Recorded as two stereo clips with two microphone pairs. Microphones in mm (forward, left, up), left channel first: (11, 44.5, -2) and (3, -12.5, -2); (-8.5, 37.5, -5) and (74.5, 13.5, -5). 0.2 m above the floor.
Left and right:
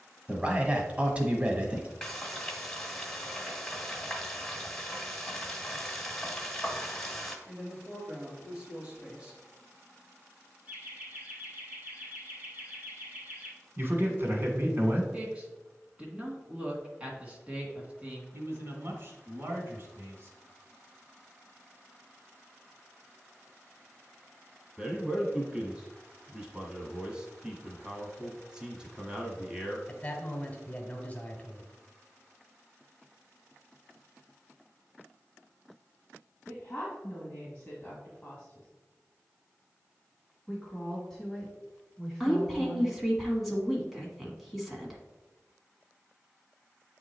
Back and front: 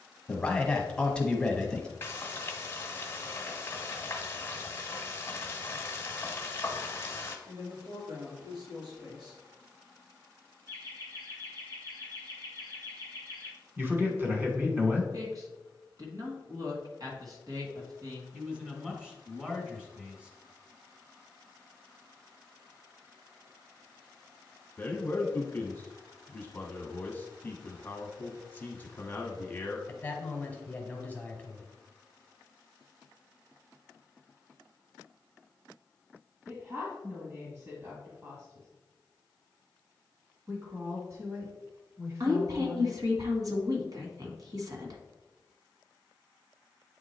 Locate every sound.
0.3 s a man speaking: 130° right, 1.0 m
2.0 s frying: 145° left, 1.0 m
7.5 s a woman speaking: 25° right, 2.5 m
10.7 s laughter: 40° right, 2.5 m
13.8 s a man speaking: 70° right, 1.5 m
15.1 s a man speaking: 35° right, 1.8 m
18.3 s a man speaking: 90° right, 1.8 m
24.8 s a man speaking: 160° right, 1.2 m
29.9 s a man speaking: 110° left, 1.2 m
36.5 s a woman speaking: 25° left, 2.5 m
40.5 s a woman speaking: straight ahead, 1.5 m
42.2 s a woman speaking: 10° right, 1.6 m